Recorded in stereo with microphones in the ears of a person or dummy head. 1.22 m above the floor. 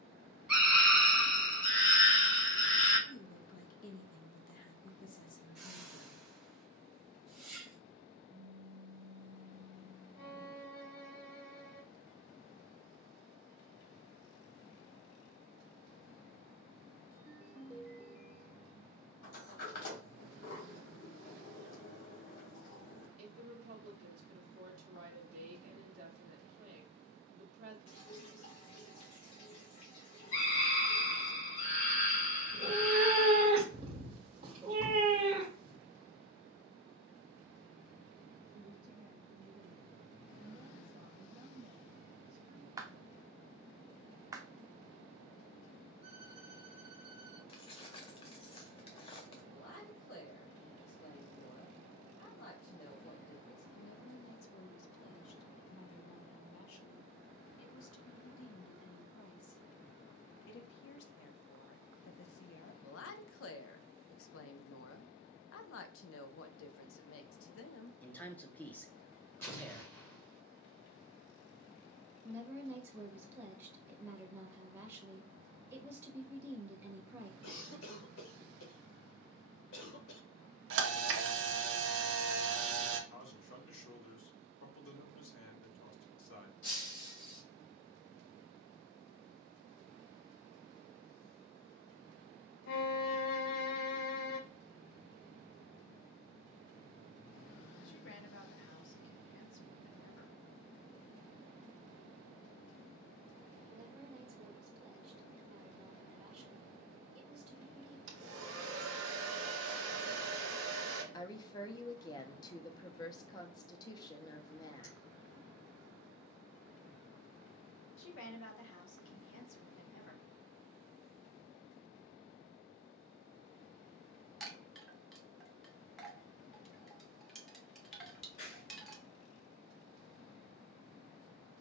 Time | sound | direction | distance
0.5 | a scream | centre (ahead or behind) | 0.8 m
3.1 | a woman speaking | 40° left (ahead or behind) | 0.6 m
5.5 | a whoosh | 5° right (ahead or behind) | 0.7 m
8.3 | a pop | 20° right (ahead or behind) | 0.5 m
10.2 | a violin | 70° left (ahead or behind) | 1.7 m
17.1 | a ringtone | 10° right (ahead or behind) | 0.6 m
19.2 | a sliding door | 60° left (ahead or behind) | 1.5 m
23.2 | a woman speaking | 45° right (ahead or behind) | 1.1 m
27.9 | dripping | 40° left (ahead or behind) | 1.0 m
30.3 | a scream | 50° left (ahead or behind) | 2 m
32.5 | a cat meowing | 30° right (ahead or behind) | 1.3 m
38.5 | a woman speaking | 30° right (ahead or behind) | 0.6 m
42.8 | a clap | 20° right (ahead or behind) | 0.5 m
46.0 | a violin | 35° right (ahead or behind) | 1.3 m
47.5 | keys jangling | 30° left (ahead or behind) | 0.6 m
49.5 | a woman speaking | 85° left | 1.9 m
53.8 | a woman speaking | 70° left (ahead or behind) | 0.9 m
60.5 | a woman speaking | 65° left (ahead or behind) | 0.6 m
62.8 | a woman speaking | 80° left | 0.5 m
68.0 | a man speaking | 10° left (ahead or behind) | 0.7 m
69.4 | an explosion | 10° left (ahead or behind) | 0.8 m
72.2 | a woman speaking | 15° right (ahead or behind) | 1.0 m
77.4 | a cough | 70° left (ahead or behind) | 1.2 m
80.7 | a camera shutter | 75° right (ahead or behind) | 0.8 m
83.1 | a man speaking | 70° left (ahead or behind) | 1.3 m
86.6 | breaking glass | 45° left (ahead or behind) | 1.8 m
92.7 | a violin | 55° left (ahead or behind) | 0.6 m
97.8 | a woman speaking | 60° left (ahead or behind) | 1.0 m
103.7 | a woman speaking | 35° right (ahead or behind) | 1.1 m
108.1 | a hair dryer | 85° right | 0.9 m
111.1 | a woman speaking | 25° left (ahead or behind) | 0.5 m
114.8 | a finger snap | 85° left | 2 m
118.0 | a woman speaking | 75° left (ahead or behind) | 1.1 m
124.4 | a chime | centre (ahead or behind) | 0.6 m
128.2 | a crack | 50° left (ahead or behind) | 2.5 m